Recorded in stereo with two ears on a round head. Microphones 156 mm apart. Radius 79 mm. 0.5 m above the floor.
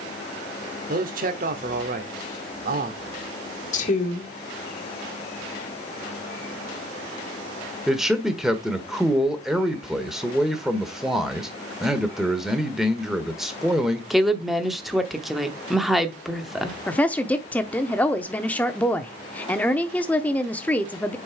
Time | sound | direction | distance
0.9 | a man speaking | 50° right (ahead or behind) | 1.2 m
3.7 | a woman speaking | 45° left (ahead or behind) | 1.4 m
7.9 | a man speaking | centre (ahead or behind) | 1.2 m
14.1 | a woman speaking | centre (ahead or behind) | 0.8 m
16.9 | a woman speaking | 10° left (ahead or behind) | 0.7 m